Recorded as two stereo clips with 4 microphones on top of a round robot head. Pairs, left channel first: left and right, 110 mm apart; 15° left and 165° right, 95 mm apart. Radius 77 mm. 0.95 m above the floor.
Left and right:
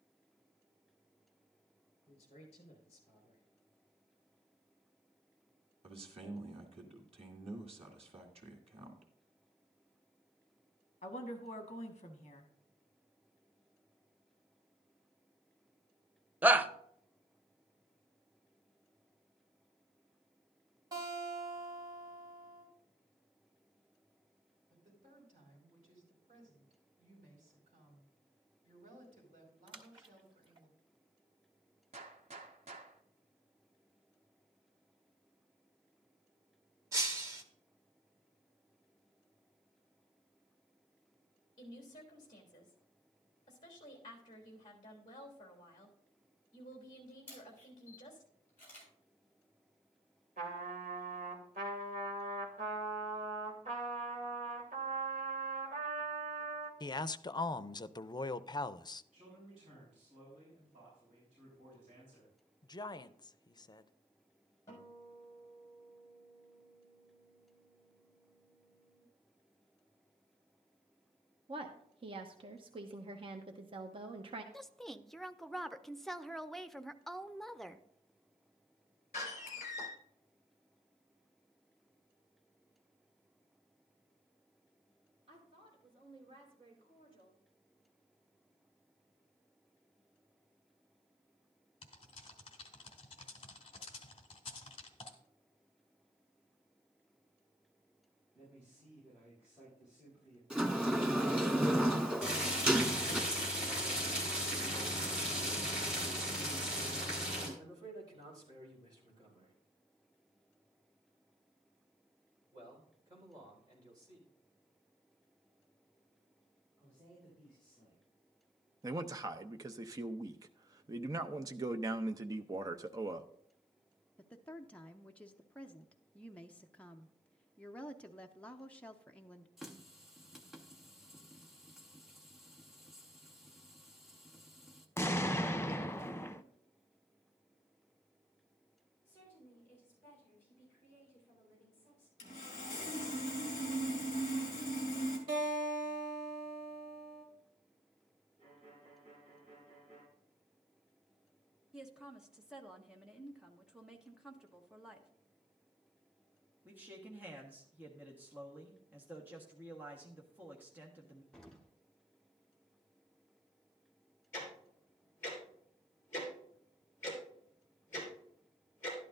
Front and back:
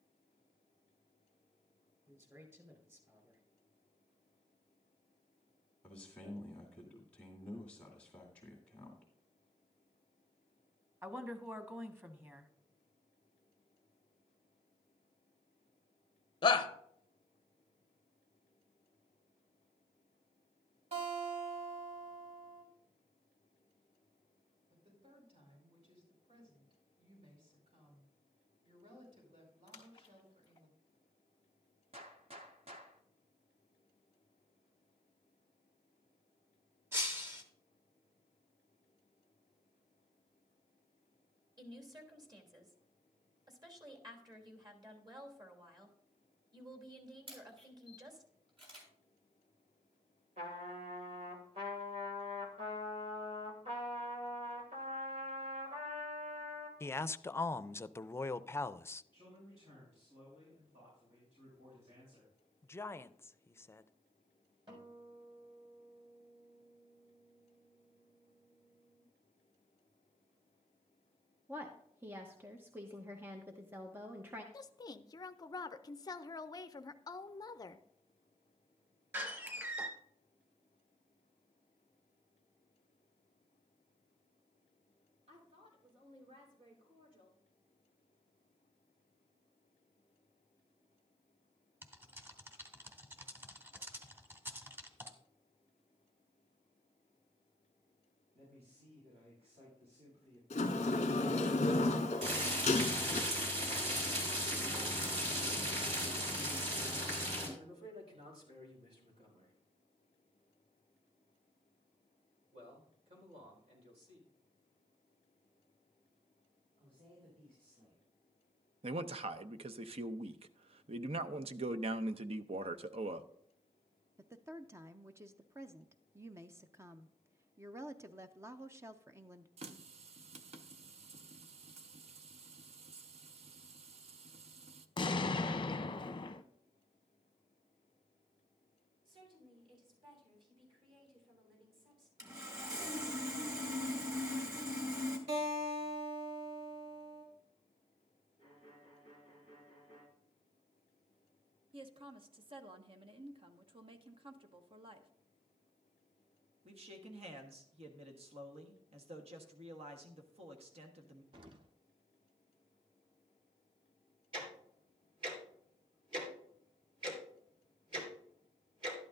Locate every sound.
2.1 s a man speaking: 135° left, 4.5 m
5.8 s a man speaking: 65° right, 2 m
11.0 s a woman speaking: 125° left, 1.5 m
16.4 s a shout: 15° right, 0.8 m
20.9 s a guitar: 150° right, 4.5 m
24.7 s a woman speaking: 125° right, 5.5 m
29.7 s a splash: 50° right, 1.7 m
31.9 s a gunshot: 125° right, 0.6 m
36.9 s breaking glass: 125° right, 0.6 m
41.6 s a woman speaking: 150° left, 3 m
47.3 s a camera shutter: 165° left, 6.5 m
50.4 s a trumpet: 125° right, 2.5 m
56.8 s a man speaking: 65° left, 0.5 m
59.1 s a man speaking: 130° right, 6.5 m
62.6 s a woman speaking: 65° left, 0.6 m
64.7 s a guitar: 155° left, 6.5 m
71.5 s a woman speaking: 105° right, 0.8 m
74.5 s a woman speaking: 5° left, 0.5 m
79.1 s a door slam: 130° left, 3 m
85.3 s a woman speaking: 140° right, 3.5 m
91.8 s typing on a keyboard: 135° left, 1.0 m
98.3 s a man speaking: 170° right, 7.5 m
100.5 s a sliding door: 10° right, 1.0 m
102.2 s boiling: 175° right, 4.5 m
107.6 s a man speaking: 145° right, 5 m
112.5 s a man speaking: 150° right, 4 m
116.8 s a man speaking: 175° left, 5 m
118.8 s a man speaking: 150° right, 0.6 m
124.2 s a woman speaking: 160° left, 0.6 m
129.6 s a running tap: 175° right, 0.7 m
135.0 s an explosion: 25° left, 0.7 m
139.1 s a woman speaking: 165° left, 7 m
142.2 s sawing: 135° left, 3 m
145.3 s a guitar: 145° right, 5.5 m
148.4 s a violin: 140° right, 3.5 m
151.7 s a woman speaking: 175° right, 1.1 m
156.7 s a man speaking: 165° right, 1.3 m
161.3 s an explosion: 175° left, 0.6 m
164.3 s ticking: 165° left, 4 m